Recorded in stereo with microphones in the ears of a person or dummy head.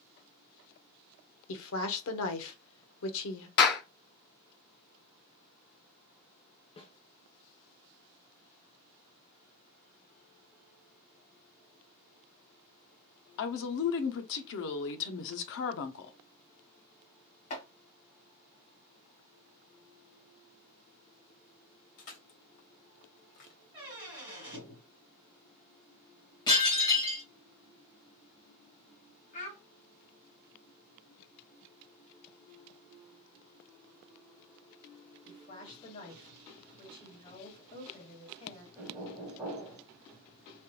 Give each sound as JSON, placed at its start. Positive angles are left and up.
{"t": 1.5, "sound": "a woman speaking", "side_deg": 70, "distance_m": 0.9}
{"t": 3.6, "sound": "a clap", "side_deg": 55, "distance_m": 1.0}
{"t": 6.8, "sound": "a snare drum", "side_deg": 30, "distance_m": 0.7}
{"t": 13.4, "sound": "a woman speaking", "side_deg": 60, "distance_m": 0.7}
{"t": 17.5, "sound": "chopping", "side_deg": 40, "distance_m": 1.5}
{"t": 22.0, "sound": "crushing", "side_deg": 60, "distance_m": 2.0}
{"t": 23.7, "sound": "a squeak", "side_deg": -15, "distance_m": 2.5}
{"t": 26.5, "sound": "dishes clattering", "side_deg": 25, "distance_m": 2.0}
{"t": 29.3, "sound": "a child speaking", "side_deg": 40, "distance_m": 1.5}
{"t": 35.2, "sound": "a woman speaking", "side_deg": 40, "distance_m": 2.0}
{"t": 38.8, "sound": "knocking", "side_deg": -10, "distance_m": 1.9}